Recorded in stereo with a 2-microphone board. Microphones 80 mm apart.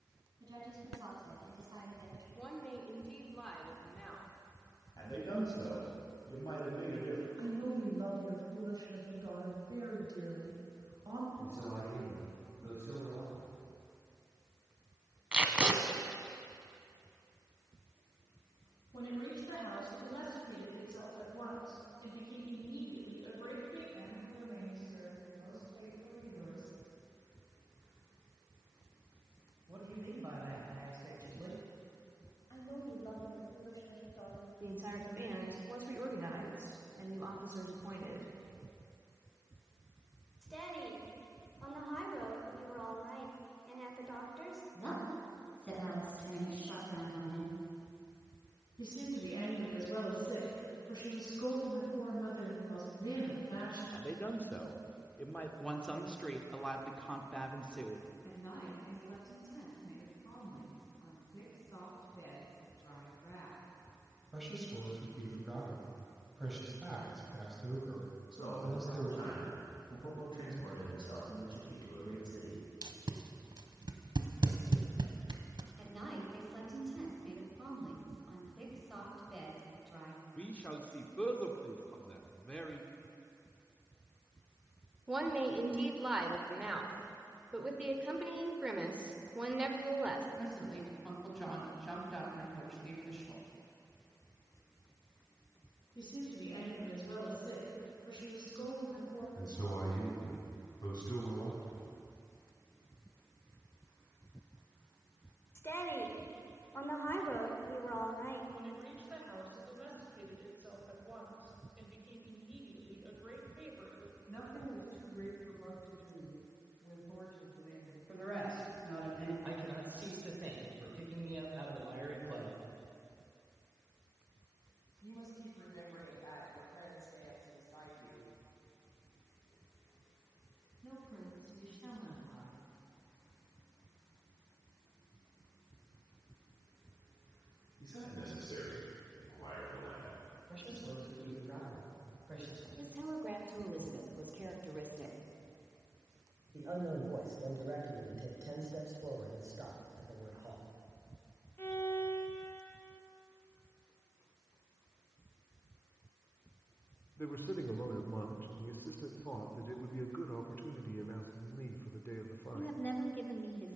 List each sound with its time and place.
0.4 s a woman speaking: 55° right (ahead or behind), 3 m
2.4 s a woman speaking: 15° left (ahead or behind), 1.1 m
5.0 s a man speaking: 70° left (ahead or behind), 3 m
7.4 s a woman speaking: 60° right (ahead or behind), 2.5 m
11.4 s a man speaking: 30° right (ahead or behind), 4 m
15.3 s tape being pulled: 15° right (ahead or behind), 0.7 m
18.9 s a woman speaking: 75° left (ahead or behind), 3.5 m
23.9 s a woman speaking: 50° right (ahead or behind), 3.5 m
29.7 s a man speaking: 30° right (ahead or behind), 2 m
32.5 s a woman speaking: 60° left (ahead or behind), 3 m
34.6 s a woman speaking: 30° right (ahead or behind), 1.0 m
40.4 s a woman speaking: 10° left (ahead or behind), 2.0 m
44.8 s a woman speaking: 15° left (ahead or behind), 3.5 m
48.8 s a woman speaking: 75° left (ahead or behind), 3.5 m
53.9 s a man speaking: 20° left (ahead or behind), 0.7 m
55.6 s a woman speaking: 10° left (ahead or behind), 0.8 m
58.2 s a woman speaking: 45° left (ahead or behind), 4 m
64.3 s a man speaking: 5° right (ahead or behind), 2.0 m
68.3 s a man speaking: 75° left (ahead or behind), 3.5 m
72.8 s tape being pulled: 70° right (ahead or behind), 0.7 m
75.8 s a woman speaking: centre (ahead or behind), 2.5 m
80.4 s a man speaking: 15° left (ahead or behind), 0.8 m
85.1 s a woman speaking: 15° right (ahead or behind), 1.1 m
90.4 s a woman speaking: 10° left (ahead or behind), 2.5 m
96.0 s a woman speaking: 70° left (ahead or behind), 4 m
99.3 s a man speaking: 70° left (ahead or behind), 3 m
105.5 s a woman speaking: 30° left (ahead or behind), 1.1 m
108.5 s a woman speaking: 15° right (ahead or behind), 1.9 m
114.3 s a woman speaking: 35° left (ahead or behind), 3 m
118.1 s a man speaking: 15° left (ahead or behind), 2 m
119.4 s a man speaking: 20° right (ahead or behind), 1.9 m
125.0 s a woman speaking: 50° left (ahead or behind), 3.5 m
130.8 s a woman speaking: 15° left (ahead or behind), 3 m
137.8 s a man speaking: 75° left (ahead or behind), 3 m
140.5 s a man speaking: 5° left (ahead or behind), 2.5 m
142.8 s a woman speaking: 20° right (ahead or behind), 1.1 m
146.5 s a man speaking: 30° right (ahead or behind), 1.7 m
151.6 s a violin: 30° left (ahead or behind), 0.5 m
157.2 s a man speaking: 30° left (ahead or behind), 0.9 m
162.5 s a woman speaking: 20° left (ahead or behind), 0.8 m